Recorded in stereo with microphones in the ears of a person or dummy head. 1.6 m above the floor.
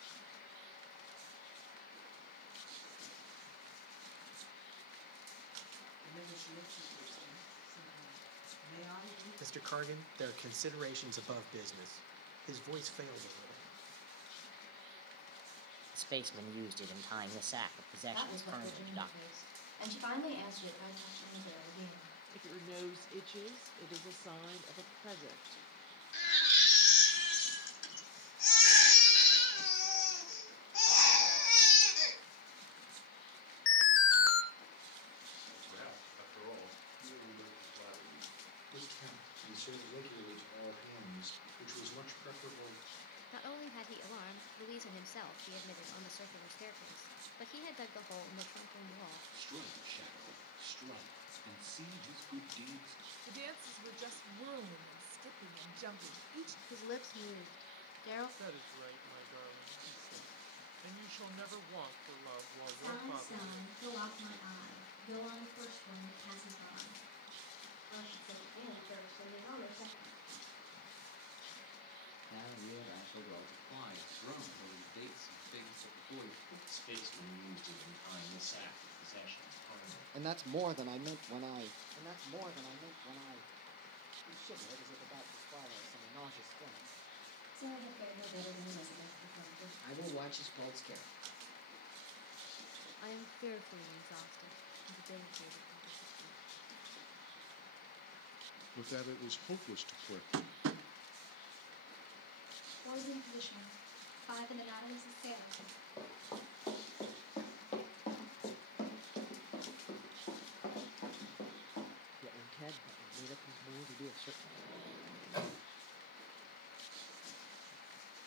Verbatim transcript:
Mister Cargan, there are considerations above business. His voice failed a little. The spaceman used it in tying the sack of possessions currently doctored. And she finally answered it by touching his ear again. If your nose itches, it is a sign of a present. Not only had he alarmed Louise and himself, he admitted, on the circular staircase, but he had dug the hole in the trunk room wall. Strike, Shadow, strike, and see his good deeds. The dancers were just whirling and skipping and jumping. Each his lips moved. Daryl? That is right, my darling, he said. And you shall never want for love while your father... Sign, sign, go off my eye. Go on the first one that passes by. Well, she said it again first, and then on the second. Now we have actual well applied, drum, holy dates and things of the void. Spaceman used it in tying the sack of possessions. And that's more than I meant when I... And that's more than I meant when I... He shivered as if about to swallow some nauseous thing. Sarah had fared no better than Elizabeth before. I will watch his pulse carefully. I am fearfully exhausted and debilitated by this attempt. But that it was hopeless to quit. Boys in position. Five in anatomies and sales. Yeah, and Ted made up his mind to do a certain...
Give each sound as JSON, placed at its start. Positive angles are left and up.
{"t": 6.0, "sound": "a woman speaking", "side_deg": 70, "distance_m": 9.0}
{"t": 9.4, "sound": "a man speaking", "side_deg": -70, "distance_m": 1.1}
{"t": 15.9, "sound": "a man speaking", "side_deg": -25, "distance_m": 0.5}
{"t": 18.1, "sound": "a woman speaking", "side_deg": 85, "distance_m": 4.0}
{"t": 22.3, "sound": "a woman speaking", "side_deg": 5, "distance_m": 0.6}
{"t": 26.1, "sound": "a baby crying", "side_deg": 55, "distance_m": 3.5}
{"t": 33.7, "sound": "an alarm", "side_deg": 60, "distance_m": 0.8}
{"t": 35.5, "sound": "a man speaking", "side_deg": 75, "distance_m": 5.0}
{"t": 38.7, "sound": "a man speaking", "side_deg": 55, "distance_m": 5.0}
{"t": 43.3, "sound": "a woman speaking", "side_deg": 40, "distance_m": 0.7}
{"t": 49.3, "sound": "a man speaking", "side_deg": -20, "distance_m": 2.5}
{"t": 53.3, "sound": "a woman speaking", "side_deg": -55, "distance_m": 0.9}
{"t": 56.7, "sound": "a woman speaking", "side_deg": 60, "distance_m": 0.8}
{"t": 58.4, "sound": "a woman speaking", "side_deg": -65, "distance_m": 1.0}
{"t": 62.7, "sound": "a woman speaking", "side_deg": 50, "distance_m": 8.0}
{"t": 67.9, "sound": "a woman speaking", "side_deg": 80, "distance_m": 6.0}
{"t": 72.3, "sound": "a man speaking", "side_deg": 80, "distance_m": 1.3}
{"t": 73.7, "sound": "a man speaking", "side_deg": 75, "distance_m": 2.5}
{"t": 76.7, "sound": "a man speaking", "side_deg": 50, "distance_m": 3.5}
{"t": 80.1, "sound": "a man speaking", "side_deg": -30, "distance_m": 0.6}
{"t": 82.0, "sound": "a man speaking", "side_deg": -20, "distance_m": 1.4}
{"t": 87.5, "sound": "a woman speaking", "side_deg": 85, "distance_m": 3.5}
{"t": 89.8, "sound": "a man speaking", "side_deg": 65, "distance_m": 3.0}
{"t": 93.0, "sound": "a woman speaking", "side_deg": 50, "distance_m": 0.7}
{"t": 98.8, "sound": "a man speaking", "side_deg": 70, "distance_m": 0.6}
{"t": 100.3, "sound": "tapping", "side_deg": -60, "distance_m": 0.8}
{"t": 102.8, "sound": "a woman speaking", "side_deg": 75, "distance_m": 3.0}
{"t": 105.6, "sound": "running footsteps", "side_deg": 20, "distance_m": 3.5}
{"t": 112.2, "sound": "a man speaking", "side_deg": 10, "distance_m": 0.6}
{"t": 114.4, "sound": "a sliding door", "side_deg": 15, "distance_m": 3.0}